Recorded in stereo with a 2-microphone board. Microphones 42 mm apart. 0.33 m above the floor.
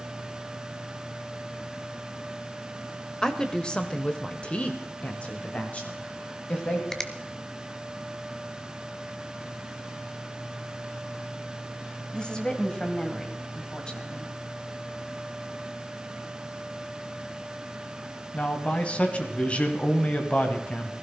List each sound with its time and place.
3.2 s a woman speaking: 15° left (ahead or behind), 1.3 m; by 6.8 s 30° left (ahead or behind), 2 m
6.9 s a finger snap: 15° left (ahead or behind), 1.2 m
12.1 s a woman speaking: 20° left (ahead or behind), 1.9 m
18.3 s a man speaking: 30° left (ahead or behind), 1.9 m